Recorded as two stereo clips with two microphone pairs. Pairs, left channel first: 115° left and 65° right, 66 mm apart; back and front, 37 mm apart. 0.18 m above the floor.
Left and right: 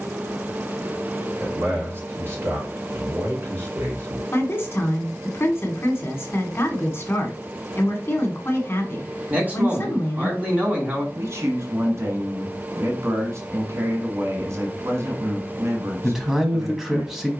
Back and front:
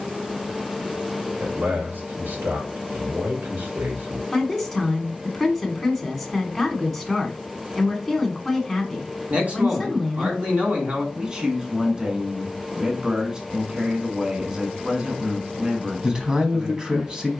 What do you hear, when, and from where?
1.4 s a man speaking: 15° right, 4 m
4.3 s a woman speaking: 95° left, 1.4 m
9.3 s a man speaking: 15° right, 1.9 m
11.1 s a man speaking: 60° right, 1.3 m
16.0 s a man speaking: 15° left, 1.0 m